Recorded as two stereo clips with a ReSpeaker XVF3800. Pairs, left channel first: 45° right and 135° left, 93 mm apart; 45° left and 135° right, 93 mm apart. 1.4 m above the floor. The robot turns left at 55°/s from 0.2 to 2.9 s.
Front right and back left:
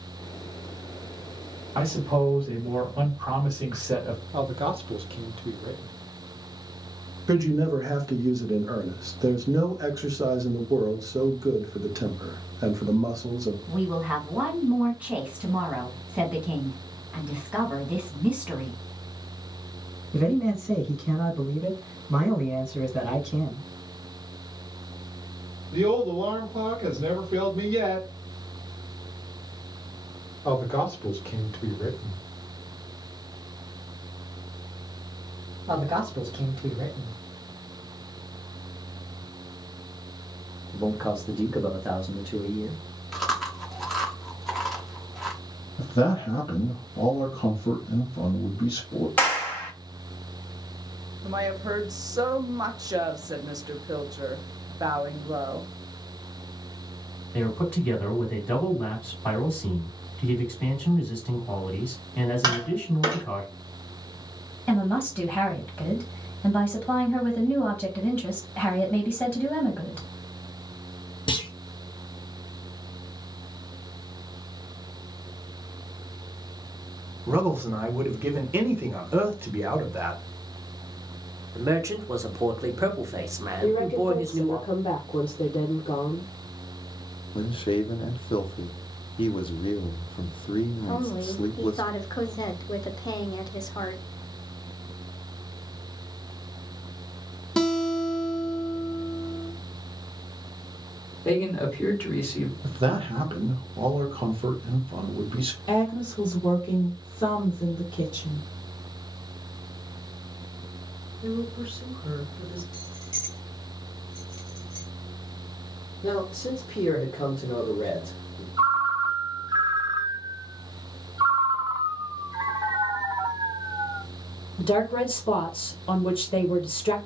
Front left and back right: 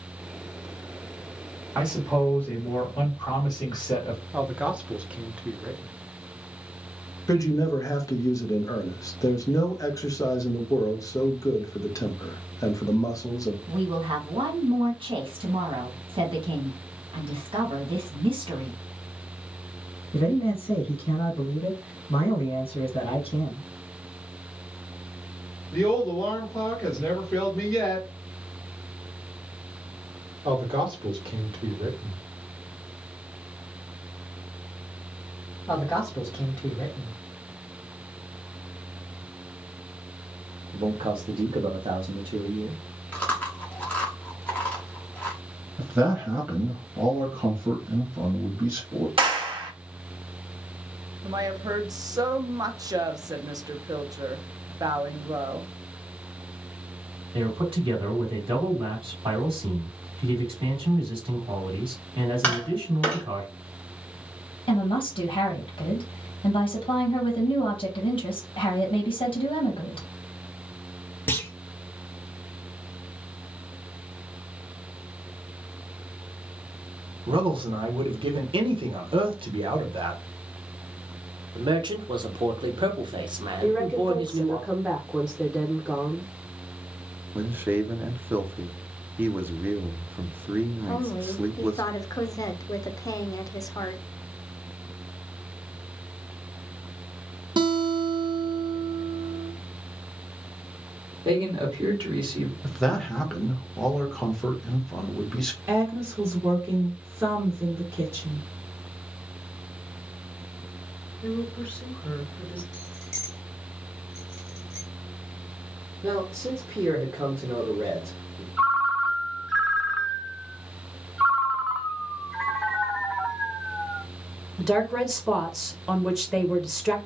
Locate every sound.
1.8 s a man speaking: 155° left, 1.3 m; by 4.2 s 90° left, 1.3 m
4.3 s a man speaking: 145° left, 0.7 m
7.3 s a man speaking: 90° left, 0.8 m
13.7 s a woman speaking: 150° right, 1.3 m
20.1 s a man speaking: 55° left, 1.5 m
25.7 s a woman speaking: 100° left, 1.3 m
30.4 s a man speaking: 110° right, 1.7 m
35.7 s a man speaking: 115° left, 1.1 m
40.7 s a man speaking: 145° right, 0.7 m
43.1 s chewing: 35° left, 0.9 m
45.8 s a man speaking: 70° right, 1.2 m
49.2 s a clap: 120° right, 1.6 m
51.2 s a woman speaking: straight behind, 0.6 m
57.3 s a man speaking: 120° right, 2 m
62.4 s tapping: 110° left, 1.6 m
64.7 s a woman speaking: 40° left, 1.0 m
71.3 s a clunk: 20° right, 0.7 m
77.3 s a man speaking: 160° right, 0.9 m
81.5 s a man speaking: 170° right, 0.8 m
83.6 s a woman speaking: 50° right, 0.6 m
87.3 s a man speaking: 70° right, 0.6 m
90.9 s a woman speaking: 5° right, 0.6 m
97.6 s a guitar: 130° right, 0.5 m
101.2 s a man speaking: 115° right, 1.8 m
102.6 s a man speaking: 130° left, 1.0 m
105.7 s a woman speaking: 75° right, 1.9 m
111.2 s a woman speaking: 115° left, 1.4 m
112.7 s keys jangling: 85° right, 2 m
116.0 s a man speaking: 75° right, 1.0 m
118.6 s a ringtone: 135° left, 0.6 m
124.6 s a woman speaking: 45° right, 0.8 m